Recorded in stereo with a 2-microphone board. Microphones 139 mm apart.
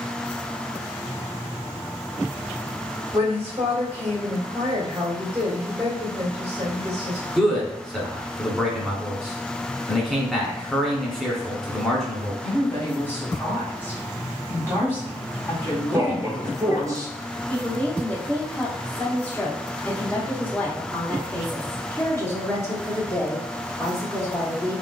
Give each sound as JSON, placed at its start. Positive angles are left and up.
{"t": 3.1, "sound": "a woman speaking", "side_deg": -20, "distance_m": 1.5}
{"t": 7.3, "sound": "a man speaking", "side_deg": 5, "distance_m": 1.0}
{"t": 12.4, "sound": "a woman speaking", "side_deg": 15, "distance_m": 1.3}
{"t": 15.9, "sound": "a man speaking", "side_deg": -25, "distance_m": 0.8}
{"t": 17.5, "sound": "a woman speaking", "side_deg": 10, "distance_m": 1.2}
{"t": 21.9, "sound": "a woman speaking", "side_deg": 20, "distance_m": 0.8}